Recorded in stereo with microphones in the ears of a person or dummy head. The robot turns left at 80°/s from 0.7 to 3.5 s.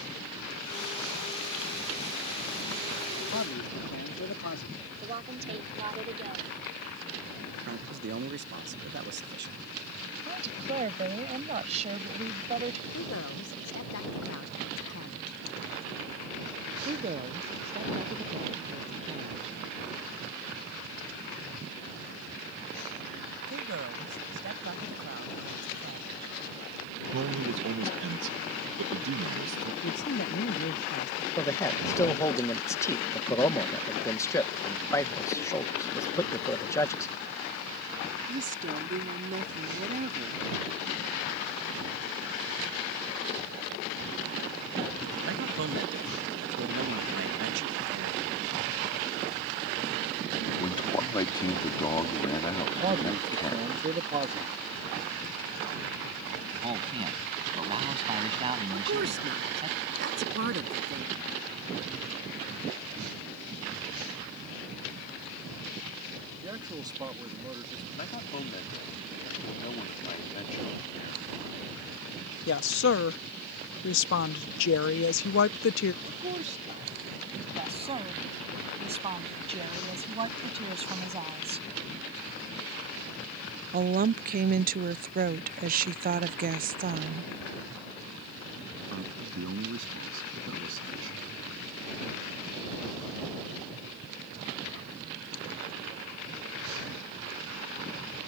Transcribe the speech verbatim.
The walk and tape nodded again. Frank was the only responsible. That was sufficient. To be fair, Billy, I'm not sure that we'd better... Two girls stepped out of the crowd towards the carriage. Two girls stepped out of the crowd towards the carriage. Two girls stepped out of the crowd towards the carriage. Normally it's almost empty, but the demons... We've seen that many years past. For the head, still holding in its teeth the poromo that had been stripped from Biden's shoulders, was put before the judges. He's standing on nothing whatever. I got home that day. The moment when I mentioned it. When twilight came, the dog ran out. Oh, that's the answer the puzzle. Oh, can't. But Wallace fired out and... Of course not. That's a part of the thing. The actual spot where the motor just... I got home that day. No one might mention it. Yes, sir, responded Jerry as he wiped the tears. Of course not. Yes, sir, responded Jerry as he wiped the tears from his eyes. A lump came into her throat as she thought of Gaston. That was the only response to the station.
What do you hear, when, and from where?
3.1 s a man speaking: 70° left (ahead or behind); by 4.8 s 80° left
5.0 s a woman speaking: 35° right (ahead or behind)
7.7 s a man speaking: 55° right (ahead or behind)
10.3 s a woman speaking: 35° right (ahead or behind)
12.9 s a woman speaking: 75° left (ahead or behind)
16.8 s a woman speaking: 35° right (ahead or behind)
23.5 s a woman speaking: 60° right (ahead or behind)
27.1 s a man speaking: 65° right (ahead or behind)
29.8 s a man speaking: 55° left (ahead or behind)
31.4 s a man speaking: 20° left (ahead or behind)
38.3 s a woman speaking: 40° right (ahead or behind)
45.2 s a man speaking: 70° right (ahead or behind)
50.6 s a man speaking: 25° left (ahead or behind)
52.6 s a man speaking: 30° right (ahead or behind)
56.5 s a man speaking: 25° right (ahead or behind)
58.7 s a woman speaking: 55° right (ahead or behind)
66.4 s a man speaking: 15° right (ahead or behind)
67.9 s a man speaking: 45° left (ahead or behind)
72.5 s a woman speaking: 65° left (ahead or behind)
76.0 s a woman speaking: 40° right (ahead or behind)
77.5 s a woman speaking: 25° right (ahead or behind)
83.7 s a woman speaking: 40° right (ahead or behind)
88.9 s a man speaking: 75° right (ahead or behind)